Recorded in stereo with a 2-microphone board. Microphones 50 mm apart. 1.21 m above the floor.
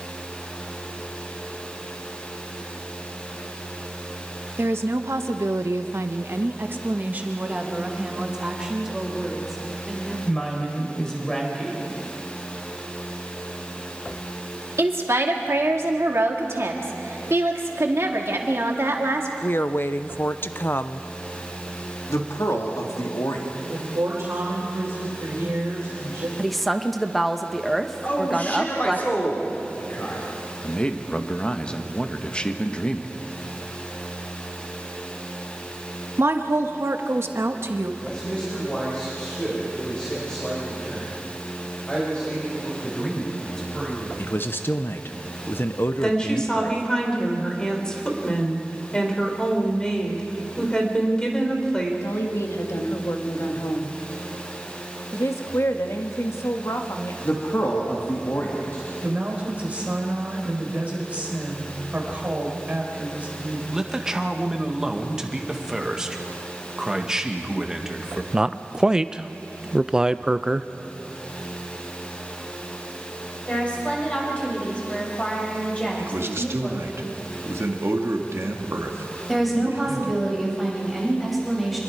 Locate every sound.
4.6 s a woman speaking: 55° right (ahead or behind), 1.6 m; by 10.2 s 5° right (ahead or behind), 3.5 m
10.2 s a woman speaking: 15° left (ahead or behind), 4.5 m
14.8 s a woman speaking: 60° right (ahead or behind), 2.5 m
19.4 s a woman speaking: 50° left (ahead or behind), 0.7 m
22.1 s a man speaking: 85° left, 2.5 m
23.7 s a woman speaking: 70° right (ahead or behind), 4.5 m
26.4 s a woman speaking: centre (ahead or behind), 1.2 m
28.0 s a man speaking: 35° left (ahead or behind), 4.5 m
30.6 s a man speaking: 20° left (ahead or behind), 1.3 m
36.2 s a woman speaking: 55° right (ahead or behind), 1.4 m
38.0 s a man speaking: 20° left (ahead or behind), 4.5 m
42.8 s a man speaking: 15° left (ahead or behind), 6.5 m
44.2 s a man speaking: 50° left (ahead or behind), 0.8 m
46.0 s a woman speaking: 15° left (ahead or behind), 3.5 m
52.0 s a woman speaking: 75° left (ahead or behind), 2.5 m
55.1 s a woman speaking: 70° left (ahead or behind), 1.7 m
57.2 s a man speaking: 45° left (ahead or behind), 2.5 m
59.0 s a woman speaking: 30° right (ahead or behind), 5 m
63.7 s a man speaking: 10° right (ahead or behind), 1.7 m
68.3 s a man speaking: 15° right (ahead or behind), 0.6 m
73.5 s a woman speaking: 25° left (ahead or behind), 7.5 m
76.0 s a man speaking: 60° right (ahead or behind), 1.8 m
79.3 s a woman speaking: centre (ahead or behind), 7 m